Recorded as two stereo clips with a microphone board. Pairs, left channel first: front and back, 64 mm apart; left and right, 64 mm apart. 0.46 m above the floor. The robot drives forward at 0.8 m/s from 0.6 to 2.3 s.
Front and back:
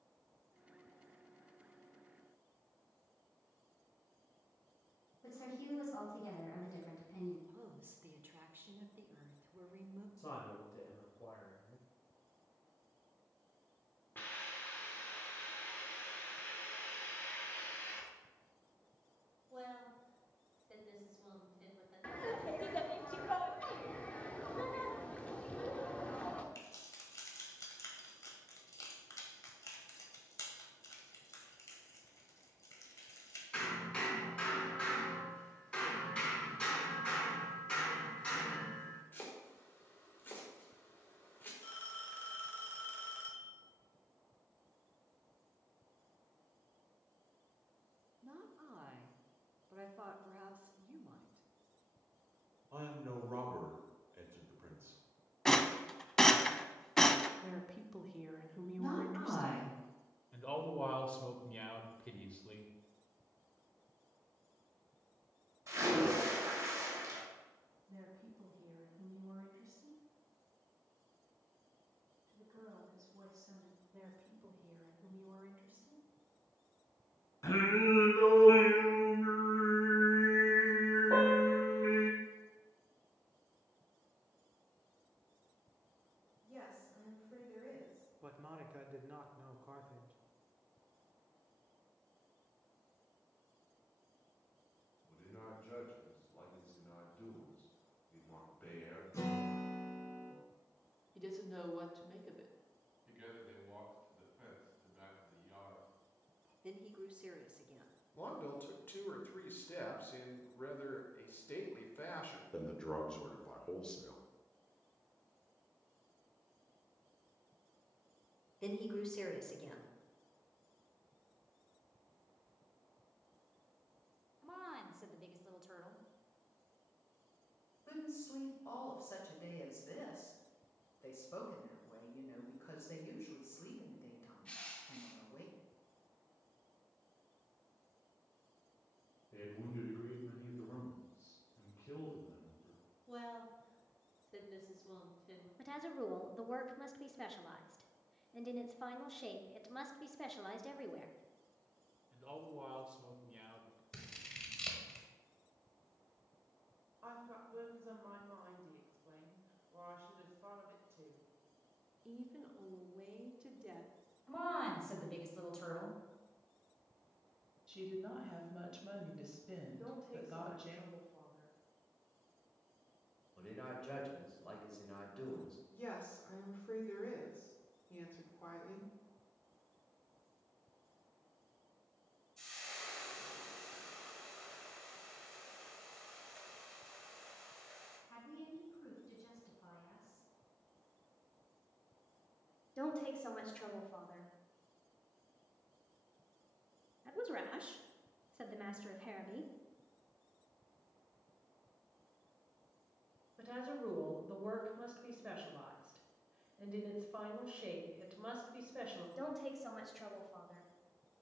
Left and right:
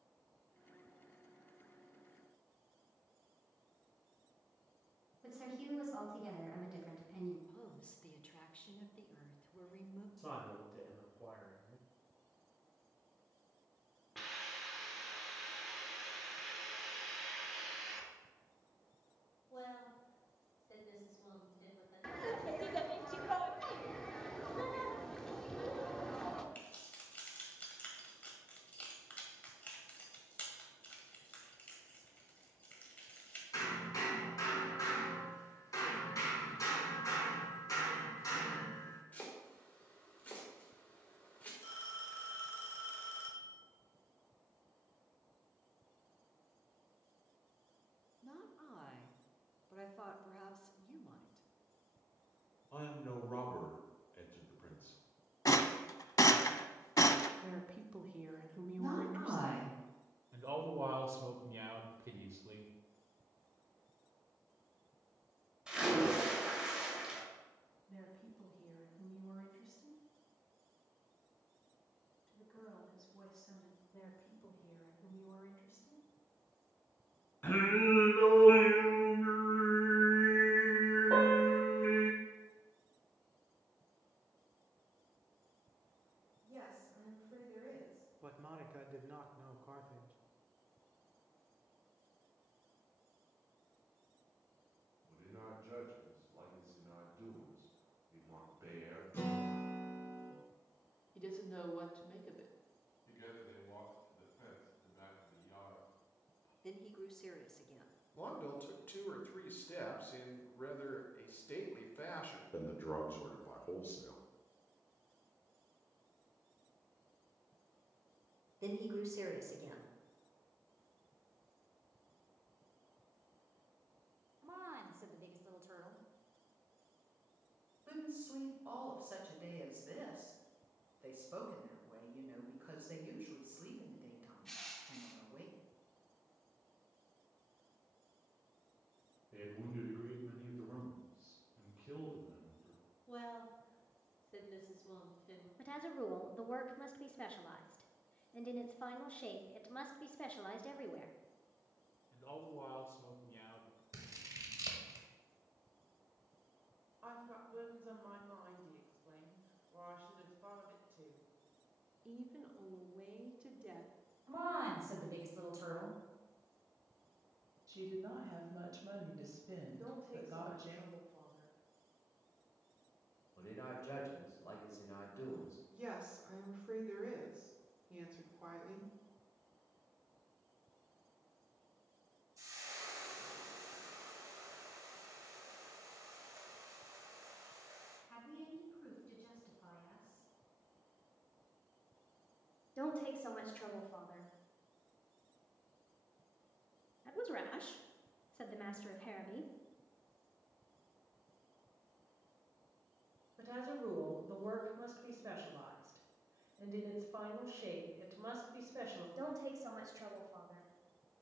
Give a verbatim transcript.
But Sir Hugh was altogether of a different opinion. Suppose the attraction of the earth were removed. Ça, elle a monté à choir. Well, said Missus Wilmington with a... Not I, but I thought perhaps you might. I am no robber, answered the prince. There are people here in whom you are interested. I. And all the while Smoke meowed piteously. There are people here in whom you are interested? To the girl, his voice sounded, there are people here in whom you are interested? Yes, I'm afraid there is. But Monica did not know Carthage. But in our judgments, like as in our doings, we mark bare. He doesn't know what to make of it. Together they walked to the fence at the back of the yard. Then he grew serious again. Blondel took two or three steps in rather a stately fashion. Than the drugs ordered by wholesale. Then he grew serious again. Come on, said the biggest little turtle. Couldn't sleep all of such a day as this. They spoke in that way, you know, because they usually sleep in the daytime and are awake. They had wounded a great many of the Romans and killed them. Well, said Missus Wilmington. But as a rule, the work must be specialized. And in its final shape, it must be specialized everywhere. And all the while Smoke meowed. I've got workers on my mind, he explained, or I should have thought of it too. Even on the way to death. Come on, said the biggest little turtle. She did not have much money to spend. Don't take so much trouble, Father. But in our judgments, like as in our doings. Yes, I am afraid there is, he answered quietly. Have we any proof to justify us? Don't take so much trouble, Father. That was rash, said the master of Harrowby. But as a rule, the work must be specialized. And in its final shape, it must be specialized. Don't take so much trouble, Father.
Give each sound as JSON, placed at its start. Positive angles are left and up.
{"t": 5.2, "sound": "a woman speaking", "azimuth_deg": -10, "distance_m": 3.0}
{"t": 7.5, "sound": "a woman speaking", "azimuth_deg": 150, "distance_m": 1.0}
{"t": 10.2, "sound": "a man speaking", "azimuth_deg": 0, "distance_m": 1.5}
{"t": 14.2, "sound": "a hiss", "azimuth_deg": 5, "distance_m": 1.5}
{"t": 19.5, "sound": "a woman speaking", "azimuth_deg": 105, "distance_m": 3.0}
{"t": 22.0, "sound": "laughter", "azimuth_deg": 20, "distance_m": 0.8}
{"t": 26.6, "sound": "keys jangling", "azimuth_deg": 25, "distance_m": 1.6}
{"t": 33.5, "sound": "hammering", "azimuth_deg": 70, "distance_m": 4.0}
{"t": 39.1, "sound": "chopping", "azimuth_deg": 40, "distance_m": 1.9}
{"t": 41.6, "sound": "a phone ringing", "azimuth_deg": 50, "distance_m": 1.4}
{"t": 48.2, "sound": "a woman speaking", "azimuth_deg": 165, "distance_m": 0.8}
{"t": 52.7, "sound": "a man speaking", "azimuth_deg": 140, "distance_m": 1.6}
{"t": 55.5, "sound": "a rattle", "azimuth_deg": 80, "distance_m": 0.5}
{"t": 57.4, "sound": "a woman speaking", "azimuth_deg": -100, "distance_m": 0.8}
{"t": 58.8, "sound": "a woman speaking", "azimuth_deg": -75, "distance_m": 3.0}
{"t": 60.3, "sound": "a man speaking", "azimuth_deg": -65, "distance_m": 1.3}
{"t": 65.7, "sound": "a splash", "azimuth_deg": -165, "distance_m": 2.5}
{"t": 67.9, "sound": "a woman speaking", "azimuth_deg": 175, "distance_m": 3.5}
{"t": 73.9, "sound": "a woman speaking", "azimuth_deg": 125, "distance_m": 1.4}
{"t": 77.4, "sound": "singing", "azimuth_deg": 35, "distance_m": 1.5}
{"t": 81.1, "sound": "a piano", "azimuth_deg": -160, "distance_m": 4.0}
{"t": 86.4, "sound": "a woman speaking", "azimuth_deg": -100, "distance_m": 2.0}
{"t": 88.2, "sound": "a man speaking", "azimuth_deg": -130, "distance_m": 0.8}
{"t": 95.1, "sound": "a man speaking", "azimuth_deg": -60, "distance_m": 2.5}
{"t": 99.1, "sound": "a guitar", "azimuth_deg": 40, "distance_m": 3.5}
{"t": 101.2, "sound": "a woman speaking", "azimuth_deg": 90, "distance_m": 1.2}
{"t": 103.1, "sound": "a man speaking", "azimuth_deg": 110, "distance_m": 3.0}
{"t": 106.6, "sound": "a woman speaking", "azimuth_deg": 155, "distance_m": 0.9}
{"t": 108.1, "sound": "a man speaking", "azimuth_deg": 45, "distance_m": 1.3}
{"t": 112.5, "sound": "a man speaking", "azimuth_deg": 70, "distance_m": 1.4}
{"t": 118.6, "sound": "a woman speaking", "azimuth_deg": -80, "distance_m": 1.3}
{"t": 124.4, "sound": "a woman speaking", "azimuth_deg": -100, "distance_m": 0.9}
{"t": 127.9, "sound": "a woman speaking", "azimuth_deg": -35, "distance_m": 2.0}
{"t": 134.4, "sound": "crushing", "azimuth_deg": 20, "distance_m": 0.8}
{"t": 139.3, "sound": "a man speaking", "azimuth_deg": -20, "distance_m": 2.0}
{"t": 143.1, "sound": "a woman speaking", "azimuth_deg": 80, "distance_m": 1.1}
{"t": 145.6, "sound": "a woman speaking", "azimuth_deg": 85, "distance_m": 0.8}
{"t": 152.1, "sound": "a man speaking", "azimuth_deg": 115, "distance_m": 1.4}
{"t": 153.9, "sound": "scissors", "azimuth_deg": -80, "distance_m": 1.3}
{"t": 157.0, "sound": "a woman speaking", "azimuth_deg": -140, "distance_m": 1.8}
{"t": 162.1, "sound": "a woman speaking", "azimuth_deg": -130, "distance_m": 0.9}
{"t": 164.3, "sound": "a woman speaking", "azimuth_deg": -80, "distance_m": 2.0}
{"t": 167.7, "sound": "a woman speaking", "azimuth_deg": -100, "distance_m": 1.9}
{"t": 169.8, "sound": "a woman speaking", "azimuth_deg": -110, "distance_m": 1.3}
{"t": 173.4, "sound": "a man speaking", "azimuth_deg": 80, "distance_m": 2.5}
{"t": 175.7, "sound": "a woman speaking", "azimuth_deg": -35, "distance_m": 1.3}
{"t": 182.4, "sound": "frying", "azimuth_deg": -80, "distance_m": 1.7}
{"t": 188.1, "sound": "a woman speaking", "azimuth_deg": 30, "distance_m": 4.0}
{"t": 192.8, "sound": "a woman speaking", "azimuth_deg": 55, "distance_m": 1.3}
{"t": 197.1, "sound": "a woman speaking", "azimuth_deg": 135, "distance_m": 0.8}
{"t": 203.4, "sound": "a woman speaking", "azimuth_deg": -110, "distance_m": 1.9}
{"t": 209.2, "sound": "a woman speaking", "azimuth_deg": -90, "distance_m": 1.7}